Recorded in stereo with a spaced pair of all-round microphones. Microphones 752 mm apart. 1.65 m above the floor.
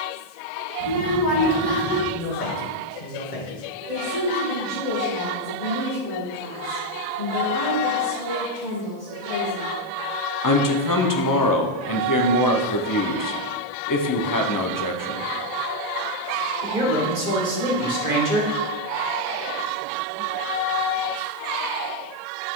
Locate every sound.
0.8 s a child speaking: 55° left (ahead or behind), 2 m; by 2.0 s 45° left (ahead or behind), 1.5 m
2.1 s a man speaking: 75° left (ahead or behind), 1.8 m
3.9 s a woman speaking: 80° left, 3.5 m
10.4 s a man speaking: 25° left (ahead or behind), 0.9 m
16.6 s a man speaking: 75° right (ahead or behind), 1.8 m